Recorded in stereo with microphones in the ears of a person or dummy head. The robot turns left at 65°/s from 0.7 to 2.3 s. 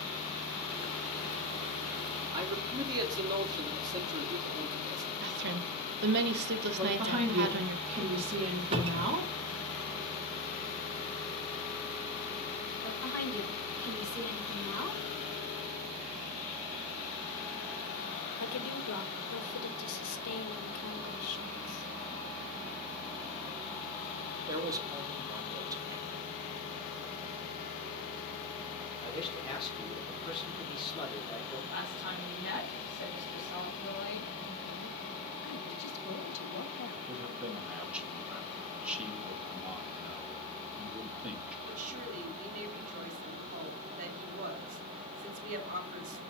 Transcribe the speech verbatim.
I repudiate the notion of central difficulties. Catherine, the many sleepless well, nights I've had on your... Can you see anything now? Look behind you. Can you see anything now? Like a dewdrop, well fitted to sustain the mechanical shocks. There was only one way to make it. I wish to ask you if a person could be smothered like the last time we met, said Mister Salvatore. I just wanted to look at it. Would have been imagined that she would come on now. You would think. But surely we may rejoice in the hope that he was, since we have offered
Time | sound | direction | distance
2.3 | a man speaking | 20° right (ahead or behind) | 2.5 m
5.2 | a woman speaking | 50° right (ahead or behind) | 1.2 m
6.8 | a woman speaking | 30° right (ahead or behind) | 1.5 m
8.7 | a cupboard door | 25° right (ahead or behind) | 1.2 m
12.8 | a woman speaking | 15° left (ahead or behind) | 4 m
18.4 | a woman speaking | 80° left | 1.2 m
24.5 | a man speaking | 15° right (ahead or behind) | 1.5 m
29.0 | a man speaking | 30° left (ahead or behind) | 3 m
31.7 | a woman speaking | 70° left (ahead or behind) | 3.5 m
33.8 | a woman speaking | 60° left (ahead or behind) | 1.3 m
37.1 | a man speaking | centre (ahead or behind) | 2 m
41.6 | a woman speaking | 40° right (ahead or behind) | 2.5 m